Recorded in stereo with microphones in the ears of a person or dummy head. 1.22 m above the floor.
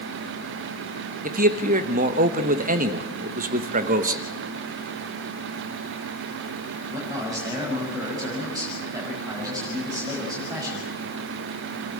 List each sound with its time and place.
1.2 s a man speaking: 45° right (ahead or behind), 1.0 m
6.9 s a man speaking: 20° right (ahead or behind), 7.5 m